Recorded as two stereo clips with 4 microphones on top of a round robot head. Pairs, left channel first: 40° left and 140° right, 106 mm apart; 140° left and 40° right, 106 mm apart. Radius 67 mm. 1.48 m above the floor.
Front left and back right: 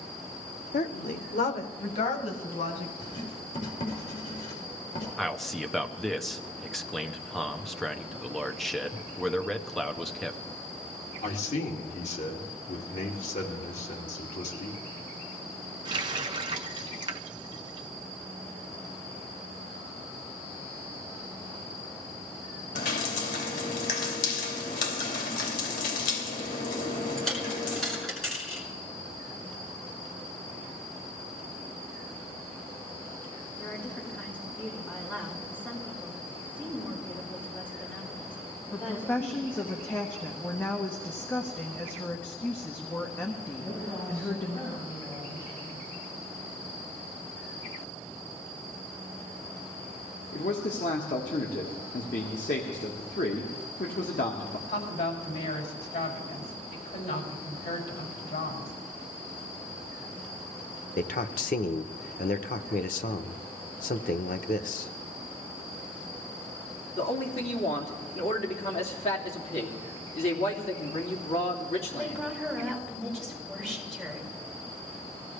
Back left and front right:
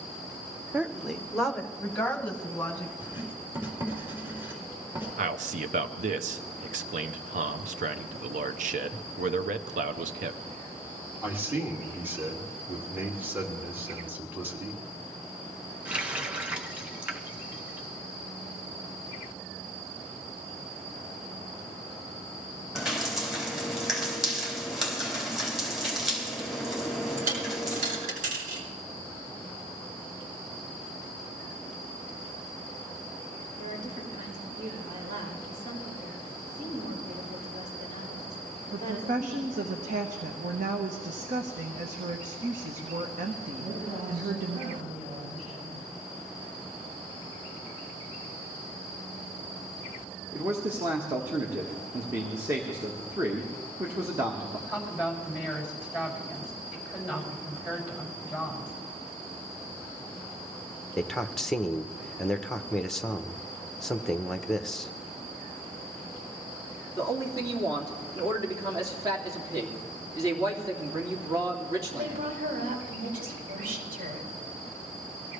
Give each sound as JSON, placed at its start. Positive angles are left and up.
{"t": 0.7, "sound": "a woman speaking", "azimuth_deg": 35, "distance_m": 0.7}
{"t": 3.0, "sound": "writing", "azimuth_deg": 30, "distance_m": 4.0}
{"t": 5.2, "sound": "a man speaking", "azimuth_deg": -45, "distance_m": 0.9}
{"t": 11.2, "sound": "a man speaking", "azimuth_deg": 30, "distance_m": 2.5}
{"t": 15.8, "sound": "a running tap", "azimuth_deg": -115, "distance_m": 0.7}
{"t": 22.8, "sound": "dripping", "azimuth_deg": 45, "distance_m": 3.5}
{"t": 27.2, "sound": "a dropped coin", "azimuth_deg": -45, "distance_m": 4.5}
{"t": 33.6, "sound": "a woman speaking", "azimuth_deg": -30, "distance_m": 5.0}
{"t": 38.7, "sound": "a woman speaking", "azimuth_deg": -30, "distance_m": 1.3}
{"t": 43.6, "sound": "a woman speaking", "azimuth_deg": -10, "distance_m": 9.5}
{"t": 50.3, "sound": "a man speaking", "azimuth_deg": 25, "distance_m": 1.6}
{"t": 54.7, "sound": "a woman speaking", "azimuth_deg": 40, "distance_m": 6.5}
{"t": 61.0, "sound": "a man speaking", "azimuth_deg": 50, "distance_m": 0.8}
{"t": 67.0, "sound": "a man speaking", "azimuth_deg": 15, "distance_m": 3.0}
{"t": 72.0, "sound": "a woman speaking", "azimuth_deg": -45, "distance_m": 5.5}